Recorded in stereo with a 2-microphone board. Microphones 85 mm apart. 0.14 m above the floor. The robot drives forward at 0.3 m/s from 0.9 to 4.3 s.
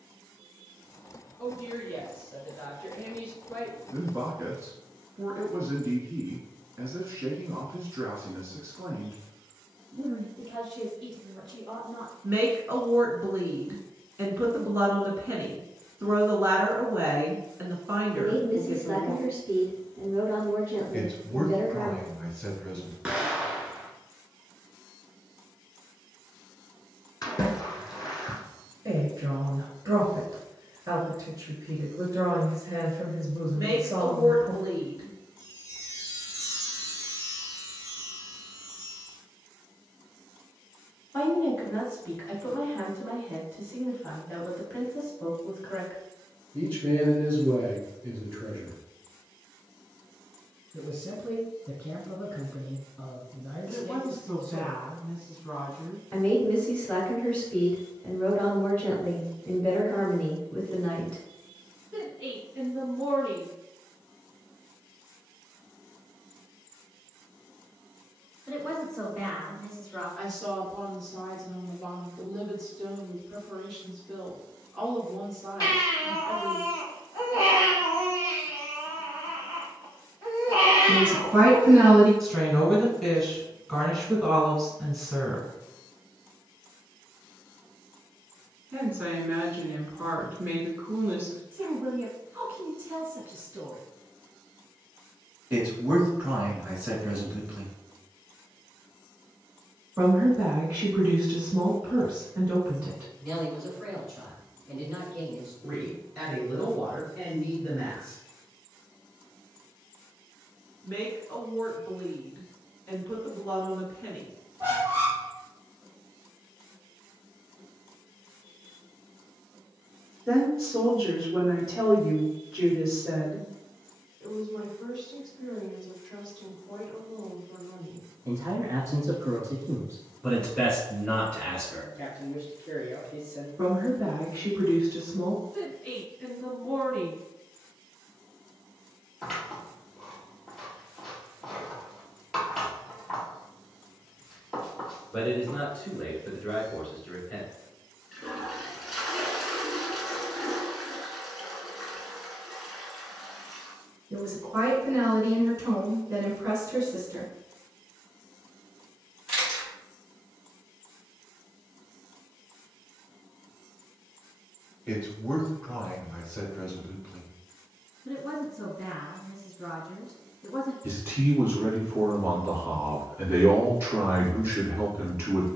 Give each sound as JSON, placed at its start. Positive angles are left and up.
{"t": 1.4, "sound": "a woman speaking", "side_deg": 20, "distance_m": 1.4}
{"t": 3.9, "sound": "a man speaking", "side_deg": -30, "distance_m": 1.3}
{"t": 10.4, "sound": "a woman speaking", "side_deg": 5, "distance_m": 1.6}
{"t": 12.2, "sound": "a woman speaking", "side_deg": -25, "distance_m": 1.2}
{"t": 18.1, "sound": "a woman speaking", "side_deg": -15, "distance_m": 1.5}
{"t": 20.9, "sound": "a man speaking", "side_deg": 15, "distance_m": 1.1}
{"t": 23.1, "sound": "an explosion", "side_deg": -10, "distance_m": 0.6}
{"t": 27.2, "sound": "a splash", "side_deg": 50, "distance_m": 1.0}
{"t": 28.9, "sound": "a woman speaking", "side_deg": -40, "distance_m": 1.7}
{"t": 33.5, "sound": "a woman speaking", "side_deg": -30, "distance_m": 1.6}
{"t": 35.4, "sound": "a chime", "side_deg": 30, "distance_m": 1.3}
{"t": 41.1, "sound": "a woman speaking", "side_deg": 30, "distance_m": 1.5}
{"t": 46.5, "sound": "a man speaking", "side_deg": 20, "distance_m": 1.5}
{"t": 50.7, "sound": "a man speaking", "side_deg": 10, "distance_m": 1.2}
{"t": 53.7, "sound": "a woman speaking", "side_deg": 20, "distance_m": 1.2}
{"t": 56.1, "sound": "a woman speaking", "side_deg": 15, "distance_m": 1.2}
{"t": 61.9, "sound": "a woman speaking", "side_deg": -15, "distance_m": 1.4}
{"t": 68.5, "sound": "a woman speaking", "side_deg": 10, "distance_m": 1.2}
{"t": 70.2, "sound": "a woman speaking", "side_deg": 0, "distance_m": 1.8}
{"t": 75.6, "sound": "a baby crying", "side_deg": 45, "distance_m": 1.5}
{"t": 80.9, "sound": "a woman speaking", "side_deg": -20, "distance_m": 1.2}
{"t": 82.2, "sound": "a woman speaking", "side_deg": 5, "distance_m": 1.0}
{"t": 88.7, "sound": "a woman speaking", "side_deg": -20, "distance_m": 1.2}
{"t": 91.5, "sound": "a woman speaking", "side_deg": -25, "distance_m": 1.2}
{"t": 95.5, "sound": "a man speaking", "side_deg": -15, "distance_m": 1.3}
{"t": 100.0, "sound": "a woman speaking", "side_deg": -15, "distance_m": 1.2}
{"t": 103.2, "sound": "a man speaking", "side_deg": -5, "distance_m": 1.7}
{"t": 105.6, "sound": "a man speaking", "side_deg": 10, "distance_m": 1.3}
{"t": 110.8, "sound": "a woman speaking", "side_deg": 20, "distance_m": 1.5}
{"t": 114.6, "sound": "a squeak", "side_deg": -25, "distance_m": 1.0}
{"t": 120.3, "sound": "a woman speaking", "side_deg": 0, "distance_m": 1.9}
{"t": 124.2, "sound": "a woman speaking", "side_deg": -5, "distance_m": 2.0}
{"t": 128.2, "sound": "a man speaking", "side_deg": -35, "distance_m": 1.2}
{"t": 130.2, "sound": "a man speaking", "side_deg": 10, "distance_m": 1.1}
{"t": 131.9, "sound": "a man speaking", "side_deg": 35, "distance_m": 2.0}
{"t": 133.6, "sound": "a woman speaking", "side_deg": -30, "distance_m": 1.8}
{"t": 135.5, "sound": "a woman speaking", "side_deg": 20, "distance_m": 1.3}
{"t": 139.2, "sound": "scissors", "side_deg": 5, "distance_m": 1.8}
{"t": 145.1, "sound": "a man speaking", "side_deg": 15, "distance_m": 1.3}
{"t": 148.1, "sound": "a toilet flushing", "side_deg": 0, "distance_m": 0.6}
{"t": 154.1, "sound": "a woman speaking", "side_deg": -30, "distance_m": 1.7}
{"t": 159.3, "sound": "a camera shutter", "side_deg": 10, "distance_m": 1.8}
{"t": 164.9, "sound": "a man speaking", "side_deg": 15, "distance_m": 1.2}
{"t": 168.1, "sound": "a woman speaking", "side_deg": 10, "distance_m": 1.2}
{"t": 170.8, "sound": "a man speaking", "side_deg": -20, "distance_m": 1.6}